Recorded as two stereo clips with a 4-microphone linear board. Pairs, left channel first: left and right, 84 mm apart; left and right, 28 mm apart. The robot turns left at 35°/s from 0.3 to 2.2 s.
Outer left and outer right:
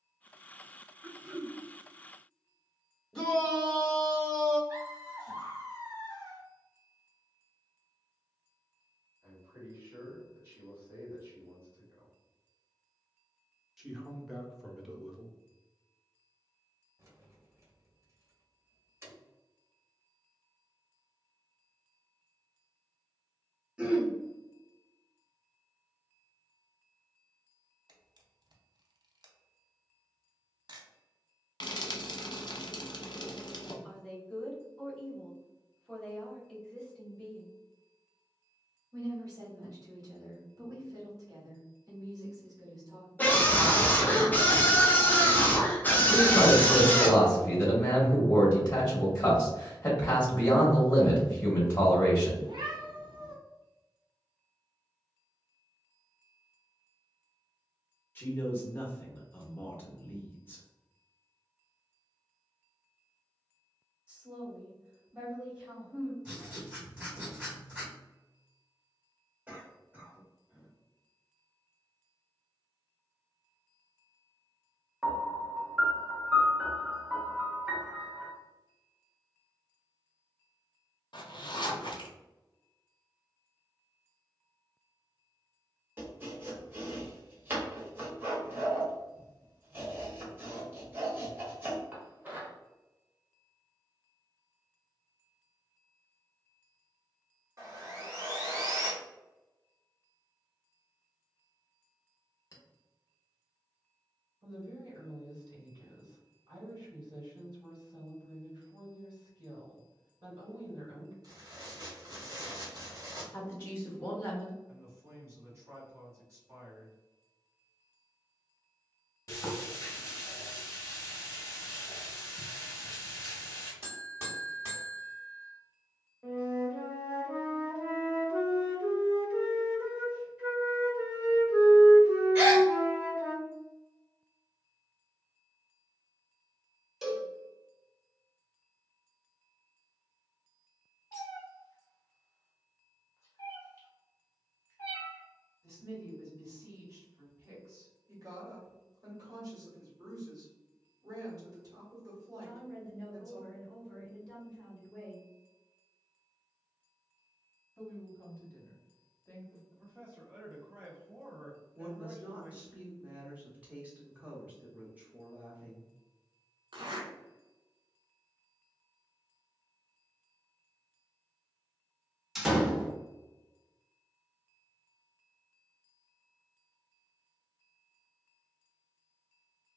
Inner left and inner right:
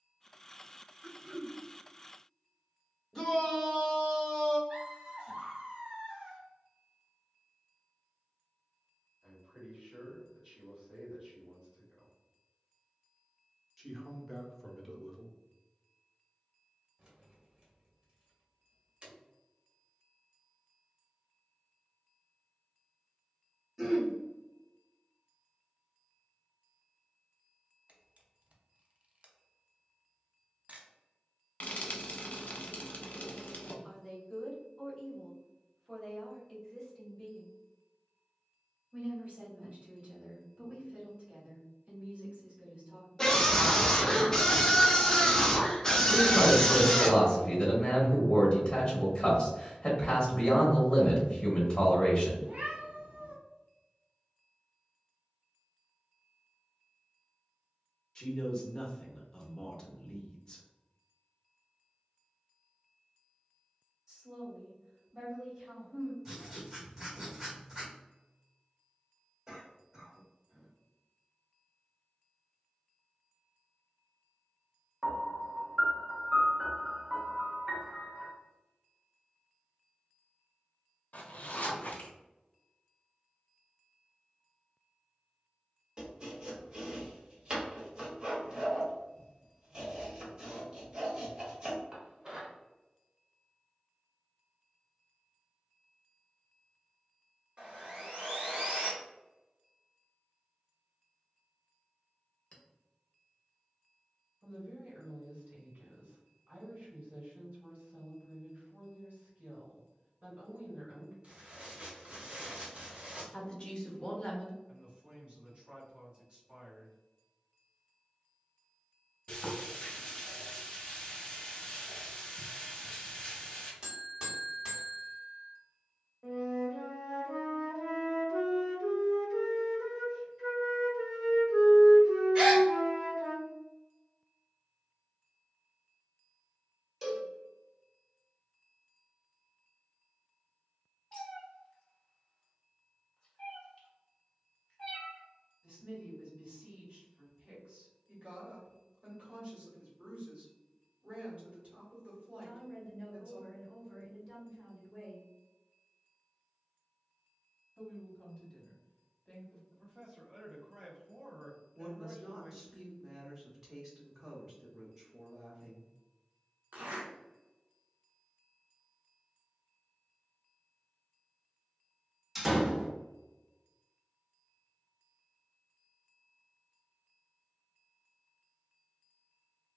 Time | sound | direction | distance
1.0 | throat clearing | 20° right (ahead or behind) | 0.7 m
3.1 | a shout | 10° left (ahead or behind) | 1.6 m
4.7 | laughter | 35° right (ahead or behind) | 1.5 m
9.2 | a man speaking | 30° right (ahead or behind) | 1.7 m
13.8 | a man speaking | 5° right (ahead or behind) | 0.7 m
17.0 | keys jangling | 35° right (ahead or behind) | 0.9 m
23.8 | throat clearing | 10° right (ahead or behind) | 0.6 m
27.9 | a camera shutter | 55° right (ahead or behind) | 0.5 m
31.6 | frying | 60° left (ahead or behind) | 0.6 m
33.8 | a woman speaking | 10° left (ahead or behind) | 1.0 m
38.9 | a woman speaking | 50° right (ahead or behind) | 1.3 m
43.2 | a scream | 20° left (ahead or behind) | 0.7 m
46.1 | a man speaking | 25° left (ahead or behind) | 1.1 m
52.4 | a cat meowing | 65° right (ahead or behind) | 0.9 m
58.1 | a man speaking | 25° left (ahead or behind) | 0.8 m
64.1 | a woman speaking | 10° right (ahead or behind) | 1.4 m
66.2 | writing | 15° right (ahead or behind) | 1.9 m
69.5 | a cough | 15° right (ahead or behind) | 1.6 m
75.0 | a piano | 10° right (ahead or behind) | 0.8 m
81.1 | a zipper | 65° left (ahead or behind) | 0.6 m
86.0 | chopping | 25° right (ahead or behind) | 1.0 m
91.9 | dishes clattering | 20° right (ahead or behind) | 0.9 m
97.6 | sawing | 35° right (ahead or behind) | 1.3 m
102.5 | a clink | 45° left (ahead or behind) | 0.8 m
104.4 | a woman speaking | 50° right (ahead or behind) | 1.6 m
111.2 | tearing paper | 50° right (ahead or behind) | 1.1 m
113.3 | a woman speaking | 30° left (ahead or behind) | 0.8 m
114.7 | a man speaking | 35° right (ahead or behind) | 1.7 m
119.3 | frying | 40° left (ahead or behind) | 1.0 m
123.8 | a buzzer | 30° right (ahead or behind) | 1.3 m
126.2 | a flute | 15° right (ahead or behind) | 0.9 m
132.3 | a gasp | 20° right (ahead or behind) | 1.5 m
137.0 | a cowbell | 5° right (ahead or behind) | 1.1 m
141.1 | a cat meowing | 30° left (ahead or behind) | 1.0 m
145.6 | a woman speaking | 35° right (ahead or behind) | 1.6 m
148.1 | a woman speaking | 45° right (ahead or behind) | 1.5 m
152.4 | a woman speaking | 5° left (ahead or behind) | 1.3 m
157.8 | a woman speaking | 30° left (ahead or behind) | 1.0 m
159.7 | a man speaking | 20° right (ahead or behind) | 0.7 m
161.8 | a woman speaking | 15° right (ahead or behind) | 0.8 m
166.7 | a zipper | 75° right (ahead or behind) | 0.9 m
172.3 | a door slam | 5° right (ahead or behind) | 0.7 m